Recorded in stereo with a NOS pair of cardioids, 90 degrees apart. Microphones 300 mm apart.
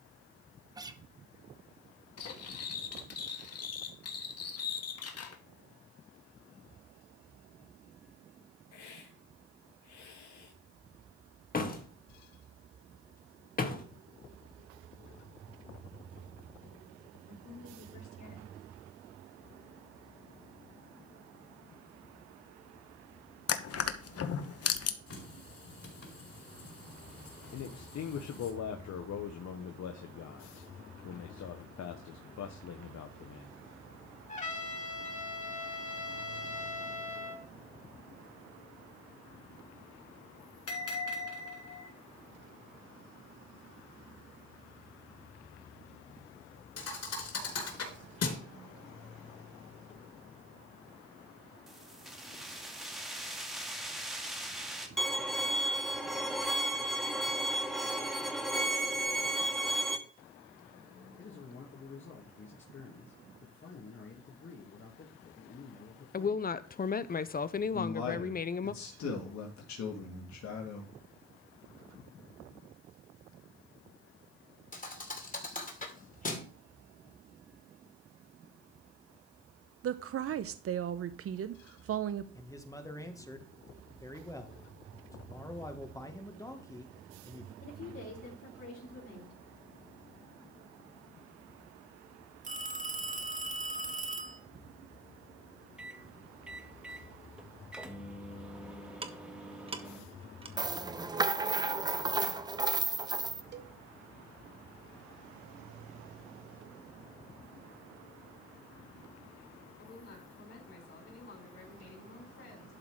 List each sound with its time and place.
0.8 s a guitar: 15° right, 1.0 m
2.2 s cutlery clinking: 60° left, 1.5 m
8.7 s a hiss: 70° left, 2.5 m
11.5 s a door slam: 30° left, 1.8 m
17.3 s a woman speaking: 65° left, 4 m
23.5 s crushing: 50° left, 1.1 m
25.1 s a running tap: 50° left, 4.5 m
27.5 s a man speaking: 65° left, 1.0 m
34.3 s a trumpet: 25° left, 3 m
40.7 s a bell: 50° left, 3 m
46.8 s a thud: 60° left, 4.5 m
51.7 s keys jangling: straight ahead, 2 m
55.0 s a violin: straight ahead, 1.7 m
61.2 s a man speaking: 40° left, 2 m
66.1 s a woman speaking: 30° left, 0.6 m
67.7 s a man speaking: 65° left, 2 m
74.7 s a thud: 30° left, 2.5 m
79.8 s a woman speaking: 50° right, 0.8 m
82.3 s a man speaking: 10° left, 1.3 m
87.6 s a woman speaking: 40° left, 3.5 m
92.4 s a phone ringing: 25° right, 2.0 m
95.8 s a microwave: 5° right, 1.8 m
99.0 s ticking: 20° right, 1.3 m
100.6 s a rattle: 15° right, 0.9 m
103.5 s a cowbell: 35° right, 1.0 m
109.8 s a woman speaking: 50° left, 4.5 m